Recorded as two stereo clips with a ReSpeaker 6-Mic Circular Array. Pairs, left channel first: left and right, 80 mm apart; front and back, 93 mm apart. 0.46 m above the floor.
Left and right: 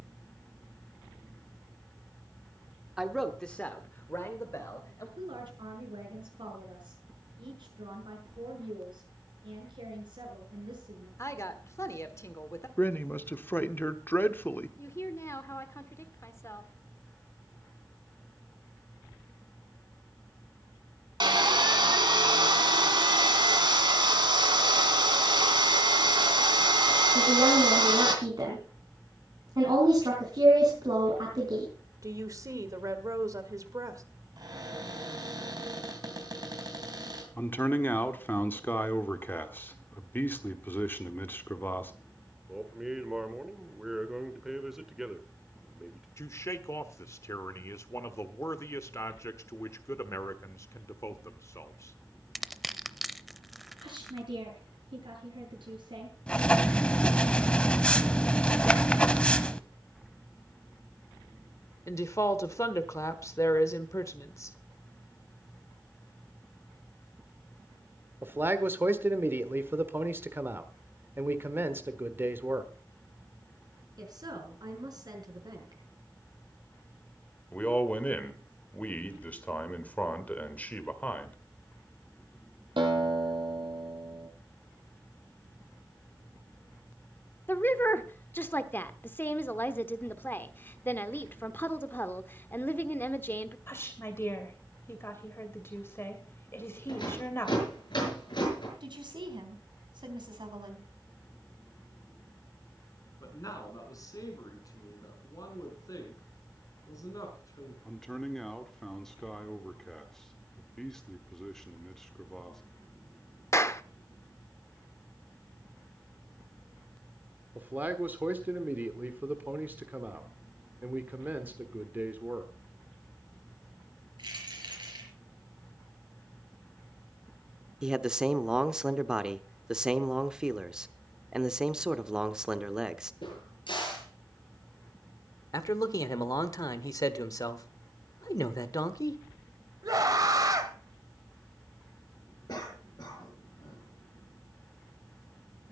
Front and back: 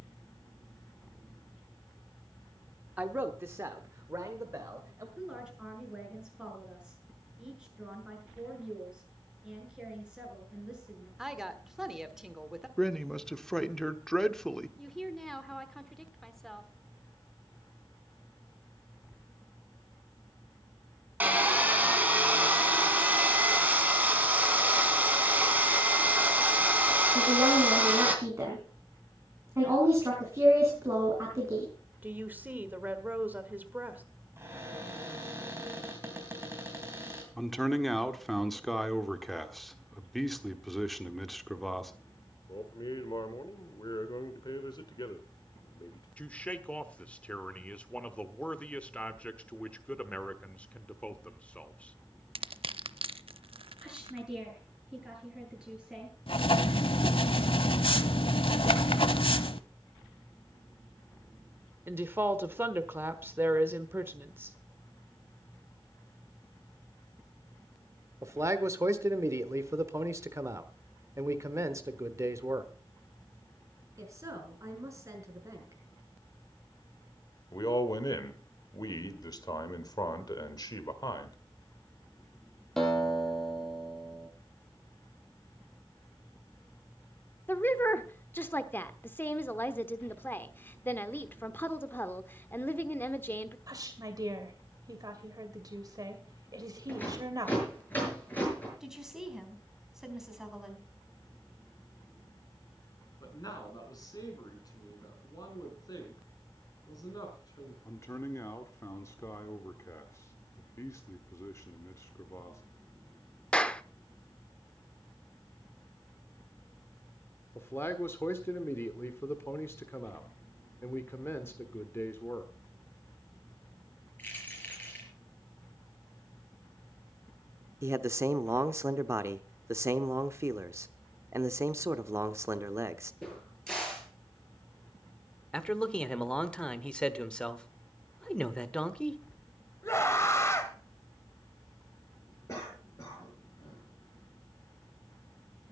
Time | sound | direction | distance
3.0 | a man speaking | 150° right | 1.0 m
5.2 | a woman speaking | 100° right | 6.5 m
11.2 | a woman speaking | 100° left | 1.5 m
12.8 | a man speaking | 80° left | 0.8 m
14.8 | a woman speaking | 85° left | 1.6 m
21.2 | sawing | 110° right | 2.5 m
27.1 | a woman speaking | 120° right | 4.5 m
32.0 | a woman speaking | 115° right | 1.6 m
34.4 | a cupboard door | 120° right | 3.5 m
37.4 | a man speaking | 90° left | 1.2 m
42.5 | a man speaking | 5° right | 1.1 m
46.2 | a man speaking | 70° left | 1.0 m
52.4 | crushing | straight behind | 0.6 m
53.8 | a woman speaking | 100° right | 9 m
56.3 | writing | 15° left | 0.7 m
61.9 | a woman speaking | 125° left | 1.1 m
68.2 | a man speaking | 140° right | 1.3 m
74.0 | a woman speaking | 125° right | 4.5 m
77.5 | a man speaking | 25° left | 1.8 m
82.8 | a guitar | 85° right | 4.5 m
87.5 | a woman speaking | 50° left | 1.1 m
93.7 | a woman speaking | 140° left | 2.5 m
96.9 | a rattle | 70° left | 7.5 m
98.8 | a woman speaking | 95° right | 3.5 m
103.2 | a man speaking | 45° left | 4.5 m
107.8 | a man speaking | 10° left | 1.0 m
113.5 | a clap | 70° left | 0.7 m
117.5 | a man speaking | 40° right | 1.4 m
124.2 | keys jangling | 70° right | 5 m
127.8 | a man speaking | 160° right | 0.8 m
133.2 | a crack | 80° left | 7.5 m
135.5 | a man speaking | 75° left | 1.1 m
139.8 | a scream | 55° right | 1.9 m
142.5 | a cough | 55° left | 9.5 m